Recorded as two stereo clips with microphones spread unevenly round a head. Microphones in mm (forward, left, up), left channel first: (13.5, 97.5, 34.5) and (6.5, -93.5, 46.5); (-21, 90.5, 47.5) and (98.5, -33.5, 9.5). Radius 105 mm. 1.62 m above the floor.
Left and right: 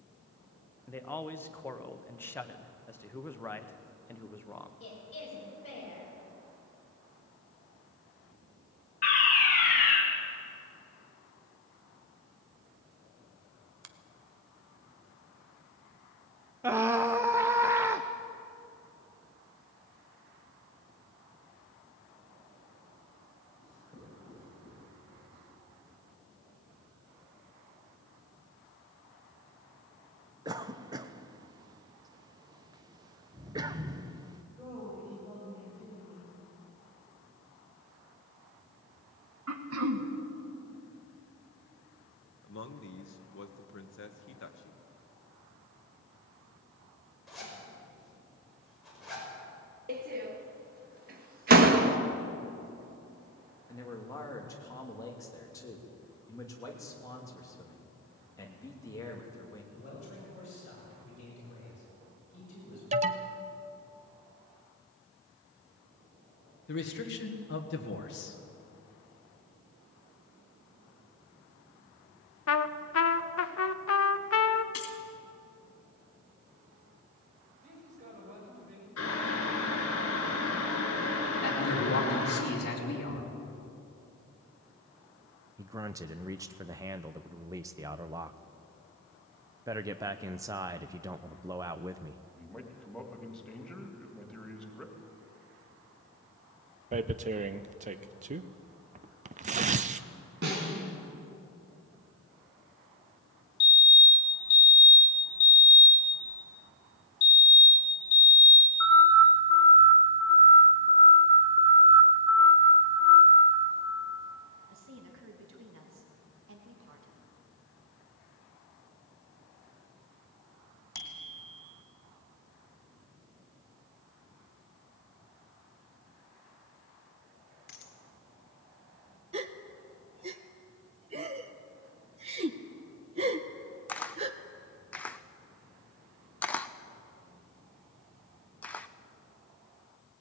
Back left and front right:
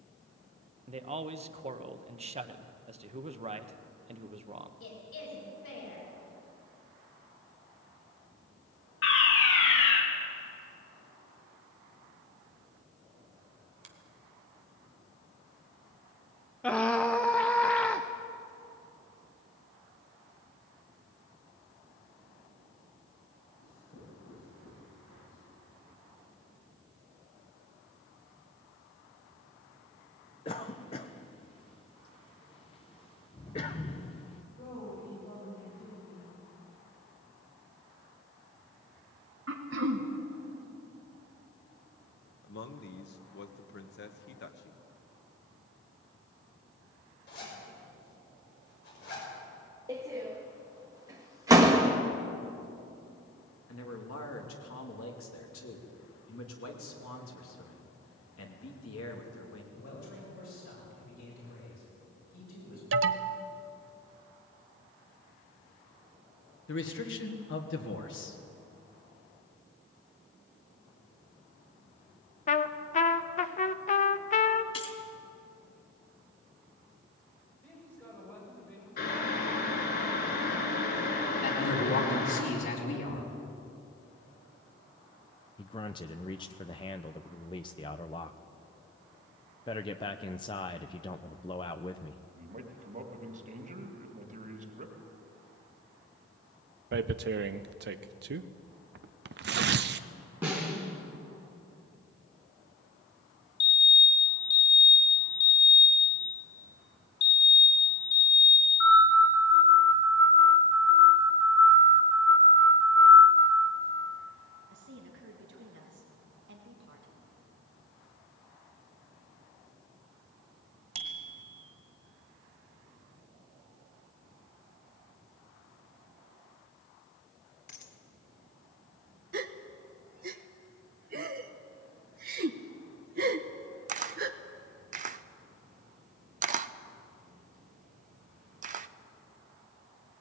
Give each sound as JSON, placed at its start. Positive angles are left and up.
{"t": 0.9, "sound": "a man speaking", "azimuth_deg": 10, "distance_m": 1.2}
{"t": 4.8, "sound": "a woman speaking", "azimuth_deg": 150, "distance_m": 9.0}
{"t": 9.0, "sound": "a fire alarm", "azimuth_deg": 130, "distance_m": 3.0}
{"t": 13.8, "sound": "a finger snap", "azimuth_deg": -105, "distance_m": 1.1}
{"t": 16.6, "sound": "a scream", "azimuth_deg": -160, "distance_m": 0.5}
{"t": 23.6, "sound": "writing", "azimuth_deg": 160, "distance_m": 10.0}
{"t": 30.4, "sound": "a cough", "azimuth_deg": -165, "distance_m": 0.9}
{"t": 34.6, "sound": "a woman speaking", "azimuth_deg": -170, "distance_m": 7.5}
{"t": 39.5, "sound": "throat clearing", "azimuth_deg": -85, "distance_m": 1.6}
{"t": 42.4, "sound": "a man speaking", "azimuth_deg": 120, "distance_m": 1.5}
{"t": 47.3, "sound": "a zipper", "azimuth_deg": 180, "distance_m": 6.0}
{"t": 49.9, "sound": "a door slam", "azimuth_deg": -125, "distance_m": 1.2}
{"t": 53.7, "sound": "a man speaking", "azimuth_deg": 165, "distance_m": 2.5}
{"t": 59.7, "sound": "a man speaking", "azimuth_deg": 145, "distance_m": 8.0}
{"t": 62.9, "sound": "an alarm", "azimuth_deg": -35, "distance_m": 0.7}
{"t": 66.7, "sound": "a man speaking", "azimuth_deg": 125, "distance_m": 1.8}
{"t": 72.5, "sound": "a trumpet", "azimuth_deg": 105, "distance_m": 0.8}
{"t": 74.7, "sound": "keys jangling", "azimuth_deg": 80, "distance_m": 2.5}
{"t": 77.6, "sound": "a man speaking", "azimuth_deg": -145, "distance_m": 7.0}
{"t": 79.0, "sound": "boiling", "azimuth_deg": 110, "distance_m": 4.0}
{"t": 81.4, "sound": "a man speaking", "azimuth_deg": 130, "distance_m": 4.0}
{"t": 85.6, "sound": "a man speaking", "azimuth_deg": -165, "distance_m": 0.6}
{"t": 92.4, "sound": "a man speaking", "azimuth_deg": 0, "distance_m": 2.5}
{"t": 96.9, "sound": "tearing paper", "azimuth_deg": -35, "distance_m": 0.6}
{"t": 100.4, "sound": "a snare drum", "azimuth_deg": -130, "distance_m": 5.5}
{"t": 103.6, "sound": "a fire alarm", "azimuth_deg": 130, "distance_m": 7.0}
{"t": 108.8, "sound": "a siren", "azimuth_deg": 170, "distance_m": 6.0}
{"t": 114.7, "sound": "a woman speaking", "azimuth_deg": -70, "distance_m": 2.5}
{"t": 121.0, "sound": "a bicycle bell", "azimuth_deg": 10, "distance_m": 2.0}
{"t": 127.7, "sound": "a dropped coin", "azimuth_deg": 125, "distance_m": 1.7}
{"t": 129.3, "sound": "a gasp", "azimuth_deg": -70, "distance_m": 0.7}
{"t": 133.9, "sound": "a camera shutter", "azimuth_deg": 5, "distance_m": 0.6}